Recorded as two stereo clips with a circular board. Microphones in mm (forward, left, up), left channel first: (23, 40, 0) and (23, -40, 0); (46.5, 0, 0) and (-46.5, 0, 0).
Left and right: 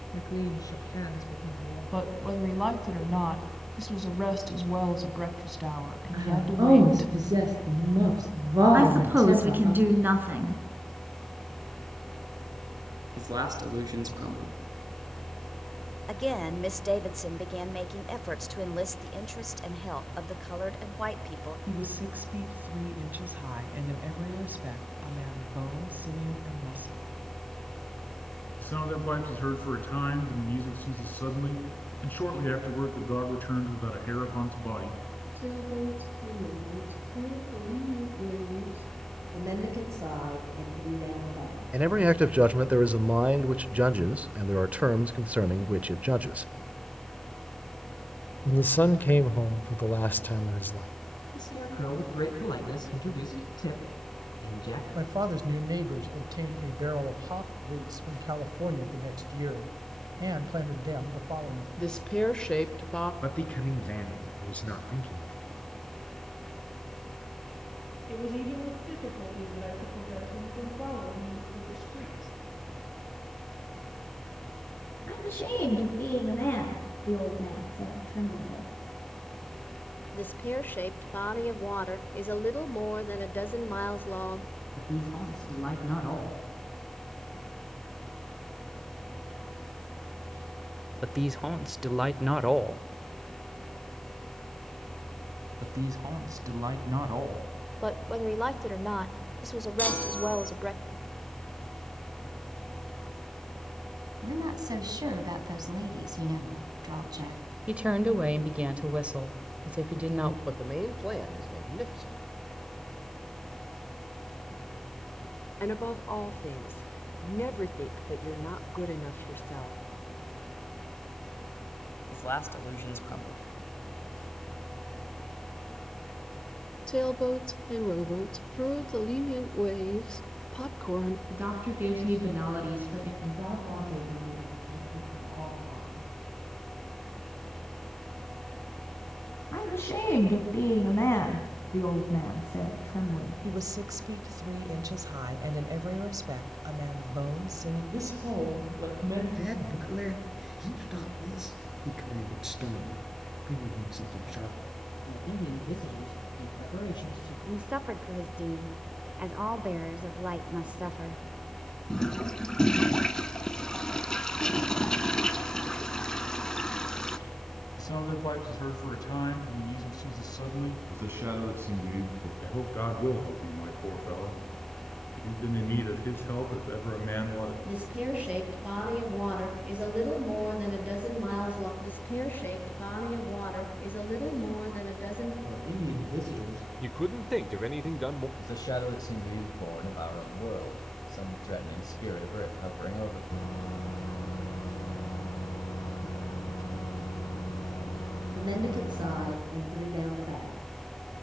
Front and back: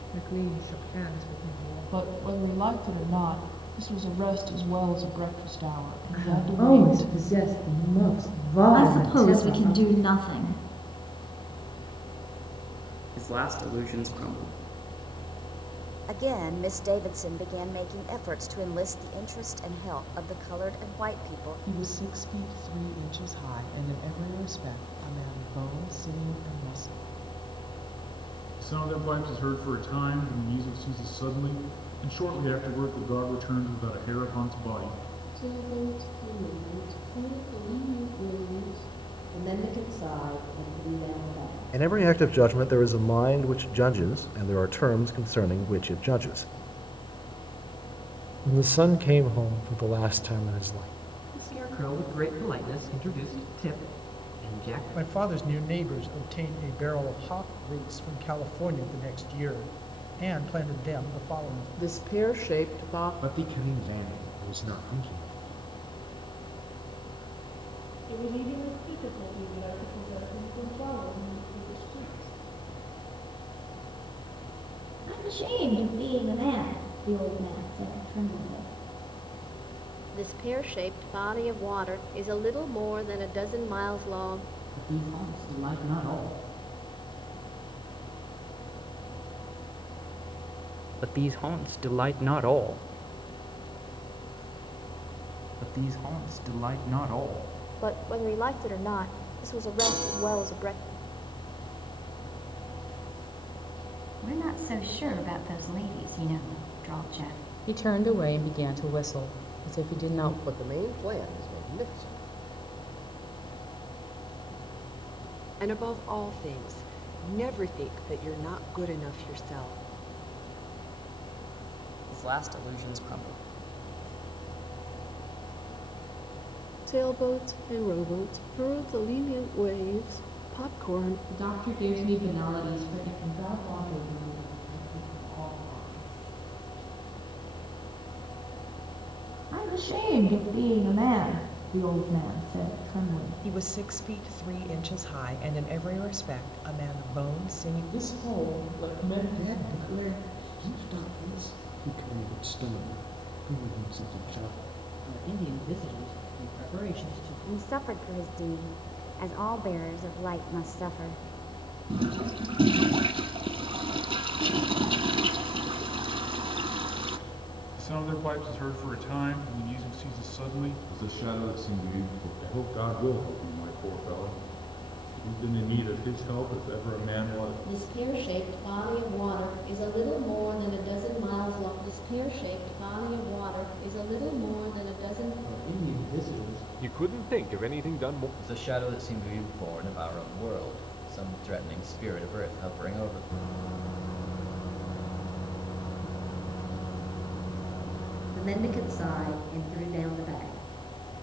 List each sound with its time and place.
0.1 s a woman speaking: 55° left, 5 m
1.9 s a woman speaking: straight behind, 2.5 m
6.1 s a woman speaking: 55° right, 6 m
8.7 s a woman speaking: 25° right, 4 m
13.2 s a man speaking: 120° right, 4.5 m
16.1 s a woman speaking: straight behind, 1.0 m
21.7 s a woman speaking: 155° right, 2.5 m
28.6 s a man speaking: 25° left, 5 m
35.4 s a woman speaking: 25° right, 7.5 m
39.3 s a woman speaking: 140° right, 8 m
41.7 s a man speaking: 35° right, 1.0 m
48.5 s a man speaking: 130° left, 1.1 m
51.4 s a man speaking: 70° left, 4.5 m
55.0 s a woman speaking: 85° right, 1.7 m
61.8 s a woman speaking: 20° left, 1.2 m
63.2 s a man speaking: 165° left, 4 m
68.1 s a woman speaking: straight ahead, 9.5 m
75.1 s a woman speaking: 155° left, 5.5 m
80.1 s a woman speaking: 125° left, 0.9 m
84.8 s a man speaking: 175° left, 4 m
91.0 s a man speaking: 170° right, 0.8 m
95.6 s a man speaking: 125° right, 2.5 m
97.8 s a woman speaking: straight ahead, 1.2 m
99.8 s a chime: 160° left, 3 m
104.2 s a woman speaking: 110° right, 3.5 m
107.7 s a woman speaking: 20° right, 1.4 m
110.5 s a man speaking: 175° right, 1.1 m
115.6 s a woman speaking: 85° left, 1.0 m
122.1 s a man speaking: 145° left, 2.0 m
126.9 s a woman speaking: 25° left, 0.8 m
131.3 s a woman speaking: 155° right, 4 m
133.2 s a woman speaking: 120° right, 10 m
139.5 s a woman speaking: 145° left, 2.5 m
143.4 s a woman speaking: 100° right, 1.8 m
147.9 s a woman speaking: 45° right, 8.5 m
149.3 s a man speaking: 175° right, 5 m
155.1 s a man speaking: 95° left, 4 m
157.5 s a woman speaking: 25° right, 1.1 m
161.9 s a toilet flushing: 170° left, 1.5 m
167.8 s a man speaking: 80° left, 3 m
170.9 s a man speaking: 145° right, 3 m
172.4 s a man speaking: 30° left, 5 m
177.7 s a woman speaking: 15° right, 9 m
181.8 s a woman speaking: 155° left, 7.5 m
185.4 s a man speaking: 135° right, 9 m
186.8 s a man speaking: straight behind, 0.8 m
188.4 s a man speaking: 90° left, 2 m
193.3 s a microwave: 55° left, 4 m
198.3 s a woman speaking: 95° right, 6.5 m